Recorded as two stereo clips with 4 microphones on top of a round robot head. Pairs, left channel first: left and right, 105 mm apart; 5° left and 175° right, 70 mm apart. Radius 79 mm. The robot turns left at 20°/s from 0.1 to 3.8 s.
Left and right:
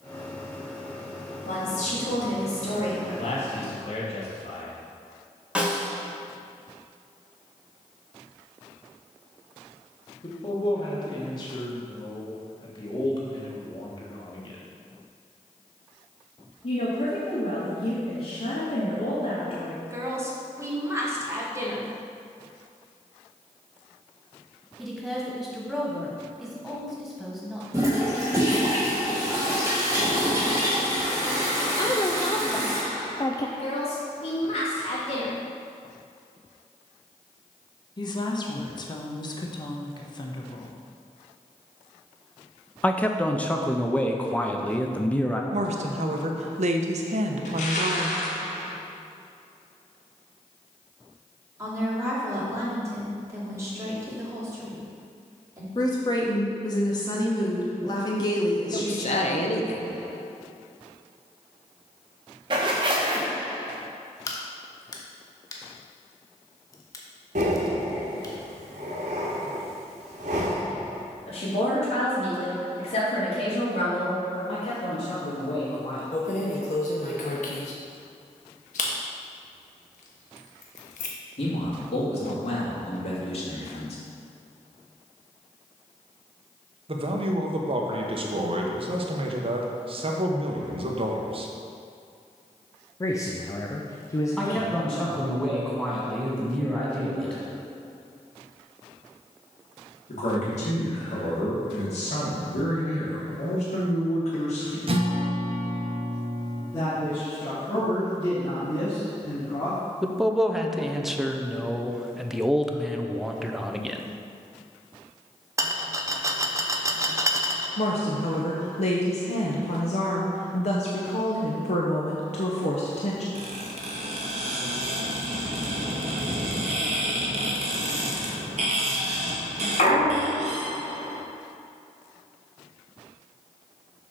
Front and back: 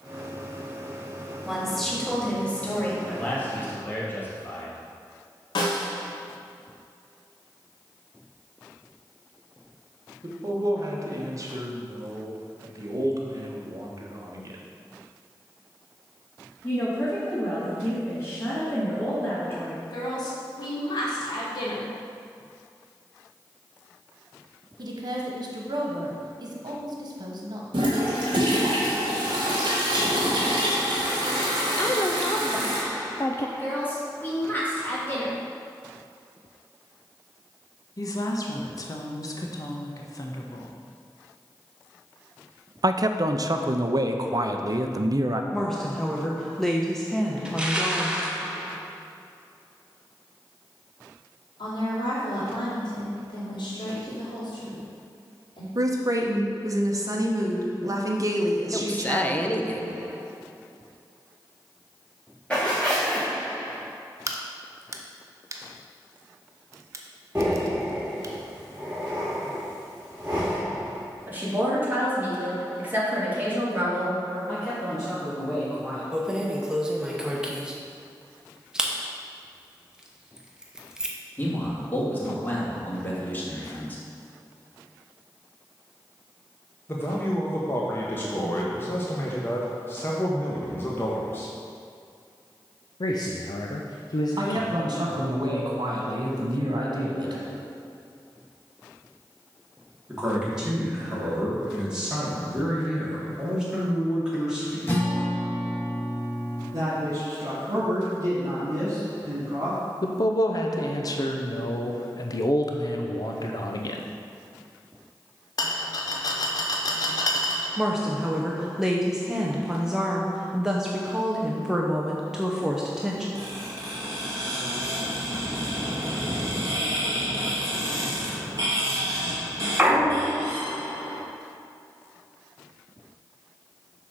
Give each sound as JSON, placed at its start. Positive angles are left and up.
{"t": 1.4, "sound": "a woman speaking", "azimuth_deg": 100, "distance_m": 2.5}
{"t": 3.1, "sound": "a man speaking", "azimuth_deg": 80, "distance_m": 2.5}
{"t": 5.5, "sound": "a snare drum", "azimuth_deg": -10, "distance_m": 1.5}
{"t": 10.2, "sound": "a man speaking", "azimuth_deg": 145, "distance_m": 1.3}
{"t": 16.6, "sound": "a woman speaking", "azimuth_deg": 70, "distance_m": 2.0}
{"t": 19.9, "sound": "a woman speaking", "azimuth_deg": -25, "distance_m": 1.8}
{"t": 24.8, "sound": "a woman speaking", "azimuth_deg": 180, "distance_m": 1.3}
{"t": 27.7, "sound": "a toilet flushing", "azimuth_deg": -160, "distance_m": 1.1}
{"t": 31.8, "sound": "a woman speaking", "azimuth_deg": 45, "distance_m": 0.5}
{"t": 33.6, "sound": "a woman speaking", "azimuth_deg": 70, "distance_m": 2.0}
{"t": 38.0, "sound": "a woman speaking", "azimuth_deg": 40, "distance_m": 1.1}
{"t": 42.8, "sound": "a man speaking", "azimuth_deg": 165, "distance_m": 0.6}
{"t": 45.5, "sound": "a woman speaking", "azimuth_deg": -80, "distance_m": 0.8}
{"t": 47.5, "sound": "crushing", "azimuth_deg": 110, "distance_m": 1.0}
{"t": 51.6, "sound": "a woman speaking", "azimuth_deg": -25, "distance_m": 2.5}
{"t": 55.8, "sound": "a woman speaking", "azimuth_deg": 145, "distance_m": 1.1}
{"t": 58.7, "sound": "a man speaking", "azimuth_deg": 75, "distance_m": 0.7}
{"t": 62.5, "sound": "a zipper", "azimuth_deg": -75, "distance_m": 0.8}
{"t": 64.3, "sound": "a crack", "azimuth_deg": 145, "distance_m": 0.9}
{"t": 67.3, "sound": "breathing", "azimuth_deg": -100, "distance_m": 1.2}
{"t": 71.3, "sound": "a woman speaking", "azimuth_deg": 120, "distance_m": 2.5}
{"t": 74.5, "sound": "a man speaking", "azimuth_deg": 95, "distance_m": 2.0}
{"t": 76.1, "sound": "keys jangling", "azimuth_deg": 105, "distance_m": 0.8}
{"t": 81.4, "sound": "a man speaking", "azimuth_deg": 70, "distance_m": 2.0}
{"t": 86.9, "sound": "a man speaking", "azimuth_deg": -60, "distance_m": 1.1}
{"t": 93.0, "sound": "a man speaking", "azimuth_deg": 30, "distance_m": 0.6}
{"t": 94.4, "sound": "a man speaking", "azimuth_deg": 170, "distance_m": 1.6}
{"t": 100.1, "sound": "a man speaking", "azimuth_deg": 105, "distance_m": 3.0}
{"t": 104.9, "sound": "a guitar", "azimuth_deg": -60, "distance_m": 1.2}
{"t": 106.7, "sound": "a man speaking", "azimuth_deg": 155, "distance_m": 2.0}
{"t": 110.0, "sound": "a man speaking", "azimuth_deg": -5, "distance_m": 0.8}
{"t": 115.6, "sound": "a rattle", "azimuth_deg": -30, "distance_m": 0.7}
{"t": 117.8, "sound": "a woman speaking", "azimuth_deg": 100, "distance_m": 0.8}
{"t": 123.3, "sound": "a squeak", "azimuth_deg": -110, "distance_m": 0.7}
{"t": 129.8, "sound": "a clunk", "azimuth_deg": 115, "distance_m": 1.1}